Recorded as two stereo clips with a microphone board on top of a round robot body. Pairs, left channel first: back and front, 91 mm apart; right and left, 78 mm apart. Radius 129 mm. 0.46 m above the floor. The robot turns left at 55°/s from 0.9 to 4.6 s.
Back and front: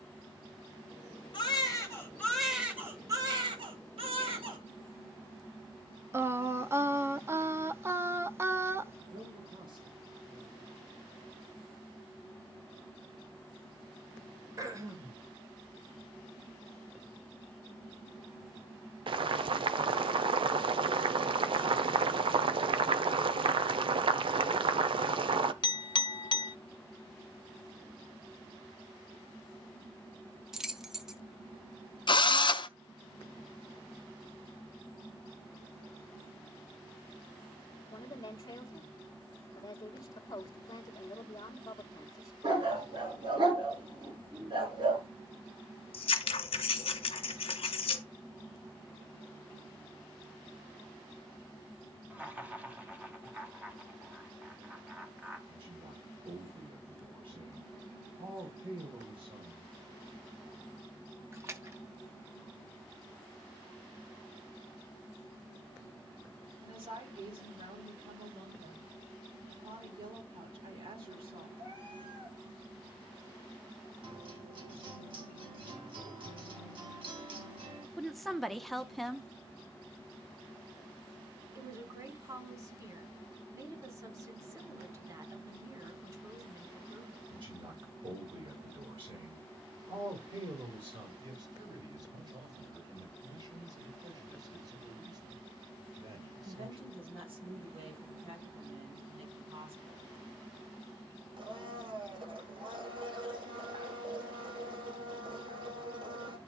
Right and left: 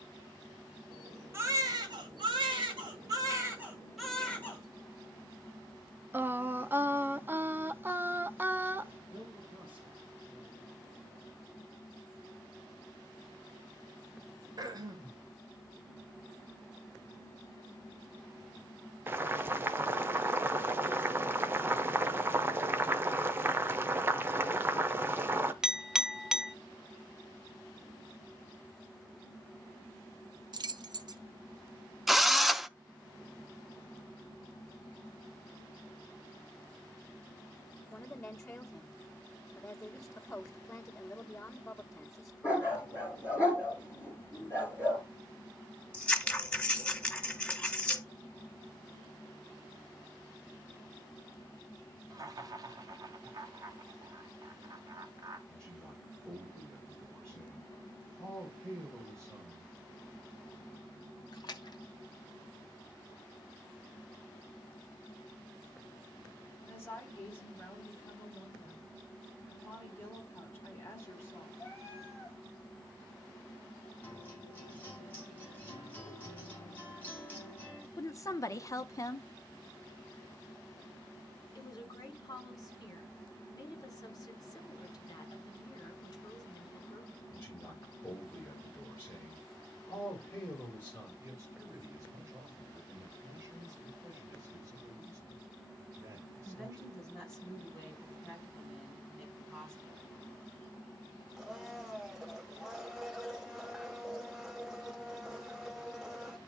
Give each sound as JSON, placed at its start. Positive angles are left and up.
{"t": 1.3, "sound": "a baby crying", "azimuth_deg": 150, "distance_m": 1.8}
{"t": 6.1, "sound": "singing", "azimuth_deg": 45, "distance_m": 0.6}
{"t": 9.1, "sound": "a man speaking", "azimuth_deg": 15, "distance_m": 3.0}
{"t": 14.6, "sound": "throat clearing", "azimuth_deg": 55, "distance_m": 1.3}
{"t": 19.1, "sound": "boiling", "azimuth_deg": 25, "distance_m": 0.6}
{"t": 25.6, "sound": "a clink", "azimuth_deg": 170, "distance_m": 0.6}
{"t": 30.5, "sound": "keys jangling", "azimuth_deg": 85, "distance_m": 0.7}
{"t": 32.1, "sound": "a drill", "azimuth_deg": 180, "distance_m": 0.7}
{"t": 37.9, "sound": "a woman speaking", "azimuth_deg": -150, "distance_m": 1.3}
{"t": 42.4, "sound": "a dog barking", "azimuth_deg": -30, "distance_m": 6.5}
{"t": 45.9, "sound": "scissors", "azimuth_deg": -165, "distance_m": 1.2}
{"t": 52.1, "sound": "laughter", "azimuth_deg": 70, "distance_m": 1.8}
{"t": 55.5, "sound": "a man speaking", "azimuth_deg": -10, "distance_m": 3.5}
{"t": 61.3, "sound": "a splash", "azimuth_deg": -60, "distance_m": 1.1}
{"t": 66.6, "sound": "a woman speaking", "azimuth_deg": -30, "distance_m": 3.5}
{"t": 71.6, "sound": "a cat meowing", "azimuth_deg": -30, "distance_m": 6.0}
{"t": 74.0, "sound": "a guitar", "azimuth_deg": -25, "distance_m": 3.0}
{"t": 78.0, "sound": "a woman speaking", "azimuth_deg": -95, "distance_m": 0.9}
{"t": 81.5, "sound": "a woman speaking", "azimuth_deg": -50, "distance_m": 2.5}
{"t": 87.3, "sound": "a man speaking", "azimuth_deg": -30, "distance_m": 3.0}
{"t": 91.2, "sound": "a man speaking", "azimuth_deg": 30, "distance_m": 3.0}
{"t": 96.4, "sound": "a woman speaking", "azimuth_deg": -5, "distance_m": 4.0}
{"t": 101.4, "sound": "a blender", "azimuth_deg": 10, "distance_m": 1.5}